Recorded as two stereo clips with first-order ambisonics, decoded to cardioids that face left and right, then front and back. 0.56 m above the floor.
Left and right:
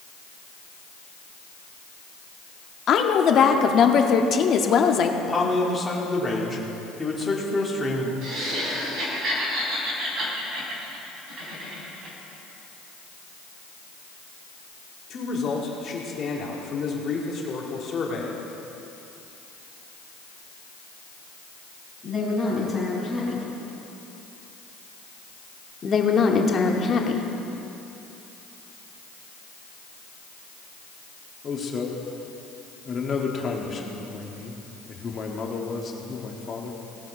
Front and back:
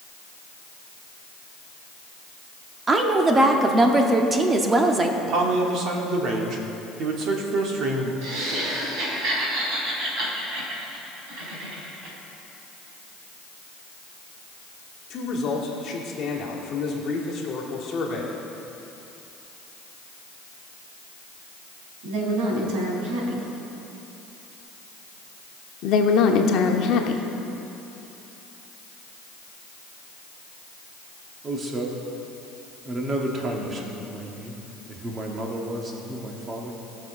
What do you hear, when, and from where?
2.9 s a woman speaking: 120° left, 0.7 m
5.2 s a man speaking: 165° left, 1.5 m
8.2 s laughter: 140° right, 4 m
15.1 s a man speaking: 45° left, 1.7 m
22.0 s a woman speaking: straight behind, 3.5 m
25.8 s a woman speaking: 30° left, 1.0 m
31.4 s a man speaking: 135° left, 1.0 m